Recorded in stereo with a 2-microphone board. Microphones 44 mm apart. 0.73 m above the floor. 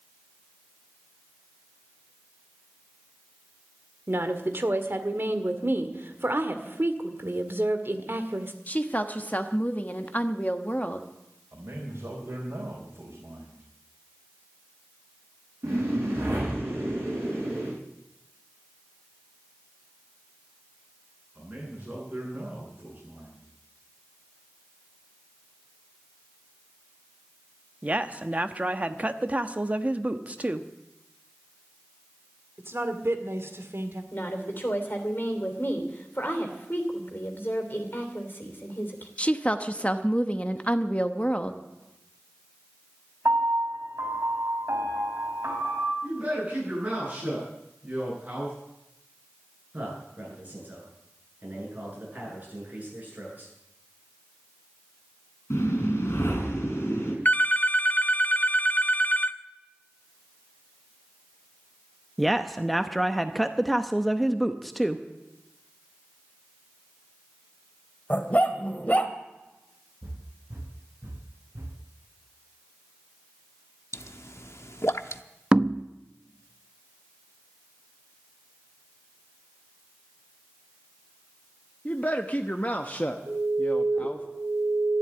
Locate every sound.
4.1 s a woman speaking: 55° right (ahead or behind), 1.8 m
8.7 s a woman speaking: 35° left (ahead or behind), 1.1 m
11.5 s a man speaking: 75° right (ahead or behind), 4 m
15.6 s a whoosh: 65° right (ahead or behind), 9.5 m
21.4 s a man speaking: 40° right (ahead or behind), 9.5 m
27.8 s a woman speaking: 35° right (ahead or behind), 0.9 m
32.6 s a woman speaking: 65° right (ahead or behind), 2 m
34.1 s a woman speaking: 50° left (ahead or behind), 3 m
39.2 s a woman speaking: 30° left (ahead or behind), 0.8 m
43.2 s a piano: 75° right (ahead or behind), 4.5 m
46.0 s a man speaking: 25° right (ahead or behind), 9.5 m
49.7 s a man speaking: 40° right (ahead or behind), 9.5 m
55.5 s a whoosh: 75° left (ahead or behind), 5 m
57.2 s a phone ringing: 40° left (ahead or behind), 0.6 m
62.2 s a woman speaking: centre (ahead or behind), 0.7 m
68.1 s a dog barking: 35° left (ahead or behind), 1.4 m
70.0 s footsteps: 55° right (ahead or behind), 6 m; by 71.8 s 65° right (ahead or behind), 6 m
73.9 s a pop: 85° left, 0.7 m
75.5 s knocking: 25° right (ahead or behind), 0.7 m
81.8 s a man speaking: 35° left (ahead or behind), 0.9 m
83.3 s an alarm: 75° right (ahead or behind), 5.5 m